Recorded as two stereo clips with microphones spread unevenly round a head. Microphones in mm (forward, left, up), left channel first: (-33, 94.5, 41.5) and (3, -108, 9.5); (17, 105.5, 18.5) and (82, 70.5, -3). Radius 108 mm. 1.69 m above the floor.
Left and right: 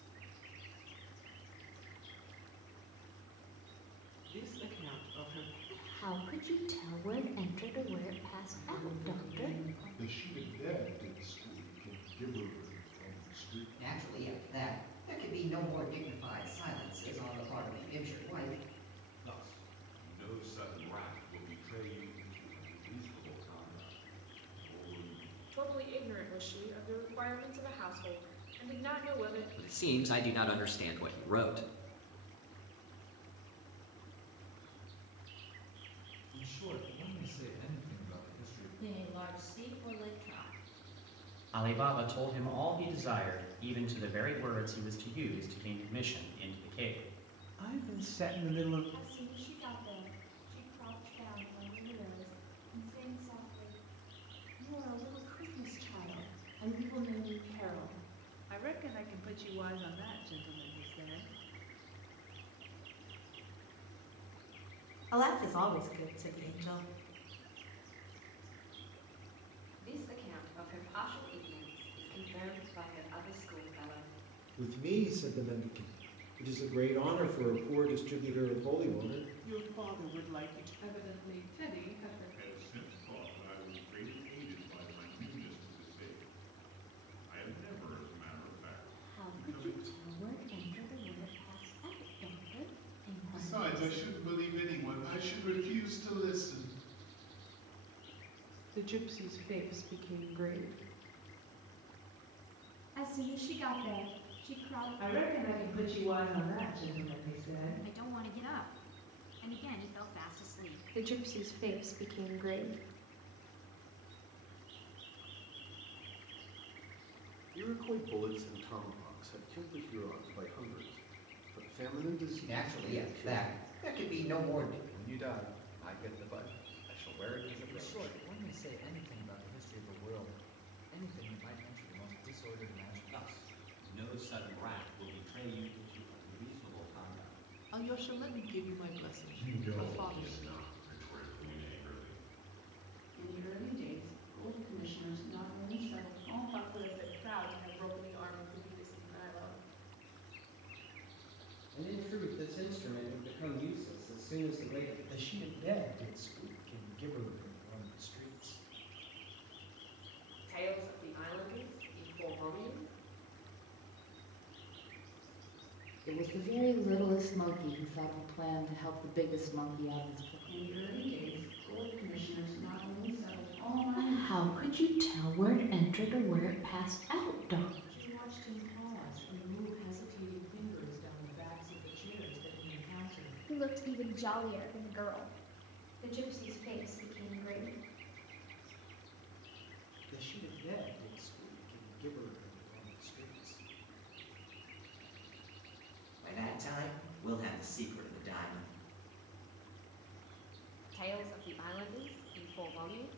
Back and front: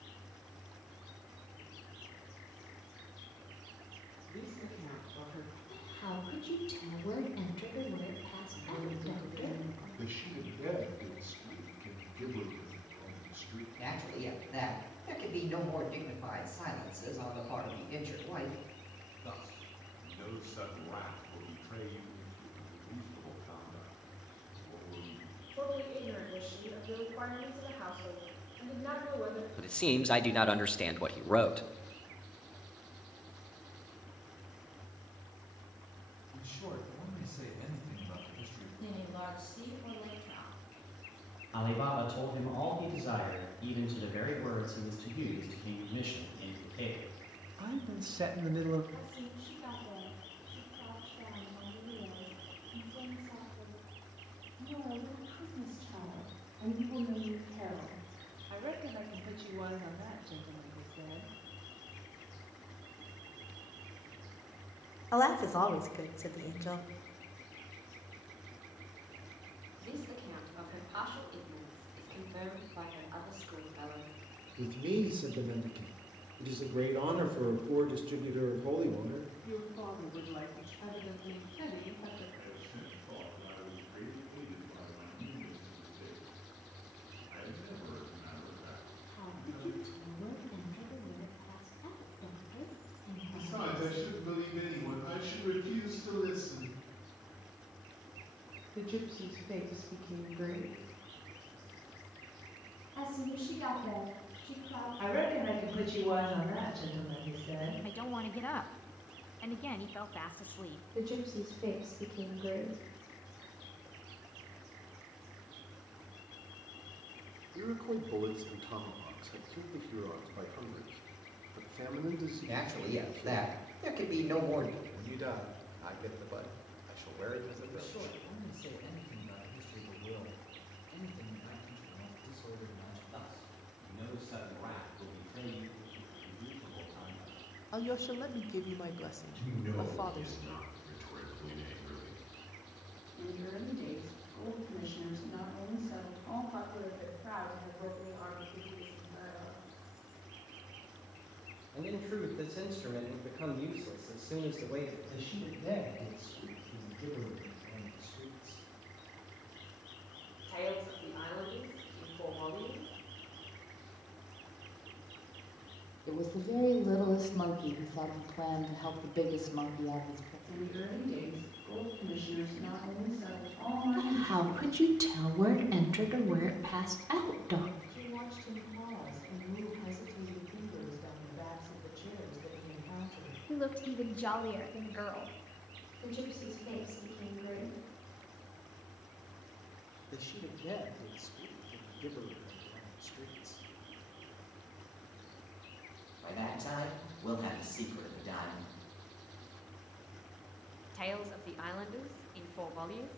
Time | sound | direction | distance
4.3 | a woman speaking | 145° right | 1.5 m
5.7 | a woman speaking | 175° left | 1.0 m
8.5 | a woman speaking | 5° left | 1.9 m
10.0 | a man speaking | 35° left | 2.5 m
13.8 | a man speaking | 80° left | 3.5 m
19.2 | a man speaking | 100° left | 2 m
25.5 | a woman speaking | 120° right | 1.6 m
29.6 | a man speaking | 80° left | 0.7 m
36.3 | a man speaking | 80° left | 3 m
38.8 | a woman speaking | 160° left | 2.0 m
41.5 | a man speaking | 160° right | 1.7 m
47.6 | a man speaking | straight ahead | 0.8 m
48.9 | a woman speaking | 85° right | 1.2 m
54.6 | a woman speaking | 85° right | 2 m
58.5 | a woman speaking | 35° right | 0.7 m
65.1 | a woman speaking | 100° left | 0.9 m
69.8 | a woman speaking | 5° left | 1.8 m
74.6 | a man speaking | 20° right | 1.3 m
79.4 | a woman speaking | 150° right | 1.2 m
80.8 | a woman speaking | 145° left | 1.1 m
82.4 | a man speaking | 100° right | 3 m
88.8 | a woman speaking | 170° left | 0.8 m
93.3 | a man speaking | 135° right | 2.5 m
98.8 | a woman speaking | 115° right | 1.5 m
103.0 | a woman speaking | straight behind | 3 m
105.0 | a woman speaking | 65° left | 3.5 m
107.8 | a woman speaking | 95° left | 0.5 m
111.0 | a woman speaking | 100° right | 0.9 m
117.5 | a man speaking | 5° right | 1.0 m
122.5 | a man speaking | 15° left | 1.9 m
124.8 | a man speaking | 15° left | 1.3 m
127.7 | a man speaking | 175° left | 1.1 m
133.1 | a man speaking | 115° right | 3 m
137.7 | a woman speaking | 105° left | 0.7 m
139.3 | a man speaking | 80° left | 4 m
143.2 | a woman speaking | 110° left | 3 m
146.5 | a woman speaking | 115° right | 3 m
151.7 | a man speaking | 45° left | 1.4 m
155.1 | a man speaking | 130° right | 2.5 m
160.5 | a woman speaking | 135° left | 1.7 m
166.1 | a woman speaking | 140° left | 1.0 m
170.5 | a woman speaking | 90° left | 4 m
174.0 | a woman speaking | 25° left | 1.4 m
177.9 | a woman speaking | 125° left | 2 m
183.5 | a woman speaking | 140° left | 0.6 m
186.0 | a woman speaking | 160° left | 2.5 m
190.1 | a man speaking | 115° left | 1.0 m
196.2 | a man speaking | 140° left | 2.5 m
200.9 | a woman speaking | 120° left | 0.5 m